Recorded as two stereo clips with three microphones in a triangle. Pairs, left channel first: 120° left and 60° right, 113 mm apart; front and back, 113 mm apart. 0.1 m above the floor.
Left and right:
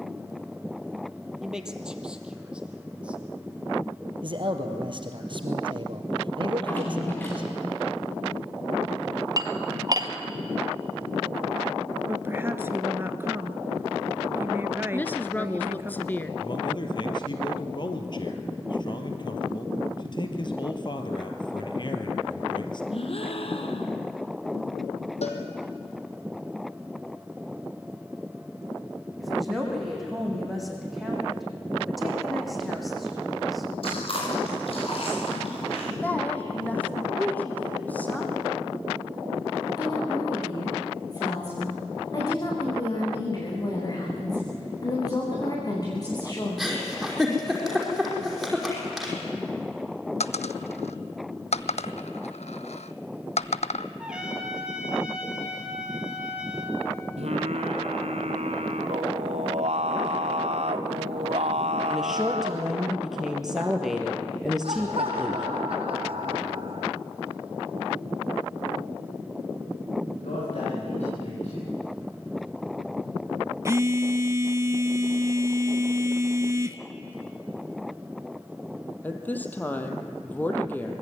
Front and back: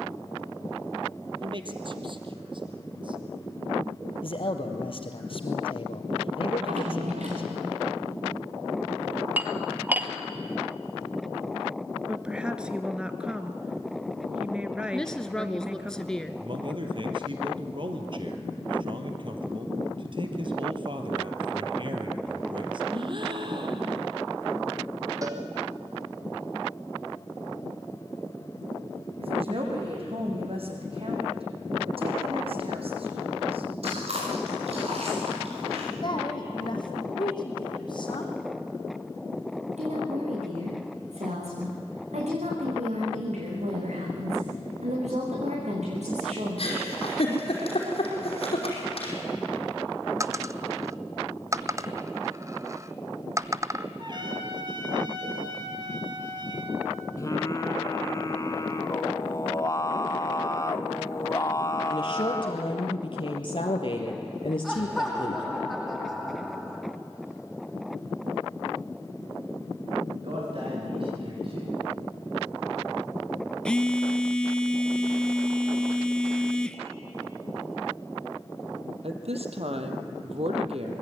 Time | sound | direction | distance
1.4 | a man speaking | 145° right | 2.5 m
4.2 | a man speaking | 25° right | 2.5 m
6.5 | a drawer | 170° right | 4.5 m
9.4 | dishes clattering | 110° right | 1.6 m
12.1 | a woman speaking | 105° right | 1.4 m
14.9 | a woman speaking | 75° left | 1.2 m
16.4 | a man speaking | 155° left | 2.5 m
22.9 | a gasp | 145° left | 2 m
25.2 | a cowbell | 125° left | 3 m
29.2 | a woman speaking | 150° right | 6.5 m
33.8 | chewing | 155° left | 8.5 m
36.0 | a woman speaking | 45° left | 4.5 m
39.8 | a woman speaking | 175° left | 8.5 m
46.6 | a giggle | 30° left | 5 m
50.2 | a dropped coin | 120° left | 0.7 m
54.0 | a trumpet | 140° right | 3 m
57.2 | singing | 60° right | 0.8 m
61.9 | a woman speaking | 25° left | 2.5 m
64.6 | laughter | 90° right | 5.5 m
70.2 | a man speaking | 140° left | 9.5 m
73.7 | a phone buzzing | 75° right | 0.8 m
79.0 | a woman speaking | 165° right | 2.5 m